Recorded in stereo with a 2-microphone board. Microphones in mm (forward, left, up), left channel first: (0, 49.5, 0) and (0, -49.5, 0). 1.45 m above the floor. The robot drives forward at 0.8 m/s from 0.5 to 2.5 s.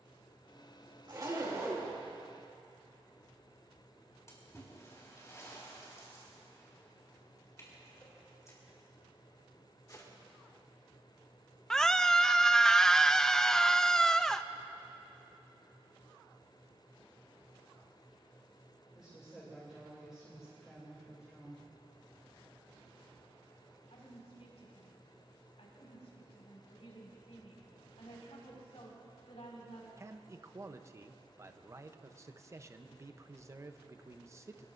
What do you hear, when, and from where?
1.1 s a zipper: 45° right (ahead or behind), 1.9 m; by 2.0 s 30° right (ahead or behind), 2.5 m
4.3 s a splash: 30° left (ahead or behind), 3.5 m
9.9 s a gunshot: 35° left (ahead or behind), 2 m
11.7 s a scream: 5° left (ahead or behind), 0.5 m
18.9 s a woman speaking: 5° right (ahead or behind), 3 m
23.9 s a woman speaking: 85° left, 5.5 m
30.0 s a man speaking: 30° right (ahead or behind), 0.8 m